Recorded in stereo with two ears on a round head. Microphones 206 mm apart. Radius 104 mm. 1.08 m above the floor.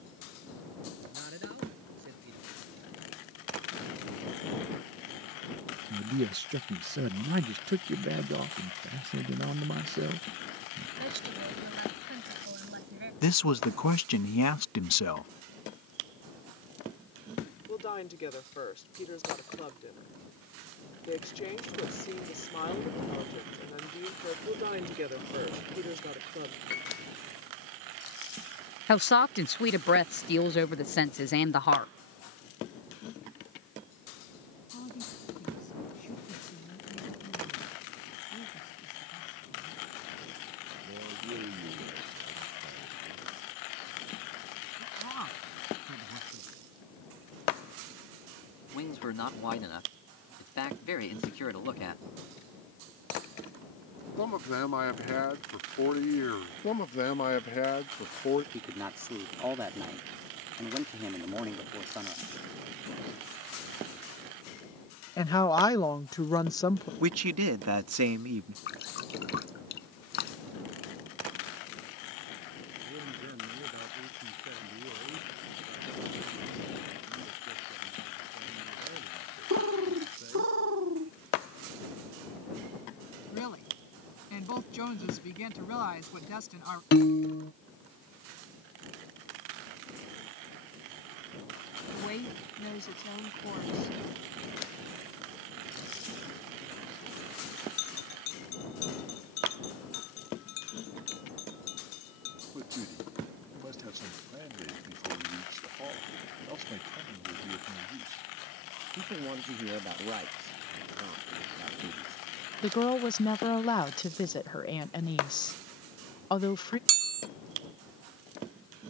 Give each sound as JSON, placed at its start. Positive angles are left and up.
{"t": 1.1, "sound": "a man speaking", "side_deg": -50}
{"t": 5.9, "sound": "a man speaking", "side_deg": -50}
{"t": 11.0, "sound": "a woman speaking", "side_deg": -50}
{"t": 13.2, "sound": "a man speaking", "side_deg": 80}
{"t": 17.7, "sound": "a woman speaking", "side_deg": 30}
{"t": 24.4, "sound": "a woman speaking", "side_deg": -40}
{"t": 26.7, "sound": "a piano", "side_deg": 45}
{"t": 28.9, "sound": "a woman speaking", "side_deg": 45}
{"t": 34.7, "sound": "a woman speaking", "side_deg": 35}
{"t": 40.9, "sound": "a man speaking", "side_deg": -50}
{"t": 44.8, "sound": "a man speaking", "side_deg": -75}
{"t": 48.7, "sound": "a man speaking", "side_deg": 75}
{"t": 54.2, "sound": "a man speaking", "side_deg": 80}
{"t": 56.6, "sound": "a man speaking", "side_deg": 35}
{"t": 58.5, "sound": "a man speaking", "side_deg": -10}
{"t": 65.2, "sound": "a woman speaking", "side_deg": 15}
{"t": 67.0, "sound": "a man speaking", "side_deg": -70}
{"t": 68.7, "sound": "dripping", "side_deg": 45}
{"t": 72.8, "sound": "a man speaking", "side_deg": -40}
{"t": 79.5, "sound": "a bird", "side_deg": -55}
{"t": 83.3, "sound": "a woman speaking", "side_deg": 65}
{"t": 86.9, "sound": "a piano", "side_deg": 50}
{"t": 91.9, "sound": "a woman speaking", "side_deg": 40}
{"t": 97.6, "sound": "a bell", "side_deg": 60}
{"t": 102.5, "sound": "a man speaking", "side_deg": -15}
{"t": 109.0, "sound": "a man speaking", "side_deg": -30}
{"t": 112.6, "sound": "a woman speaking", "side_deg": 20}
{"t": 116.9, "sound": "a chime", "side_deg": -40}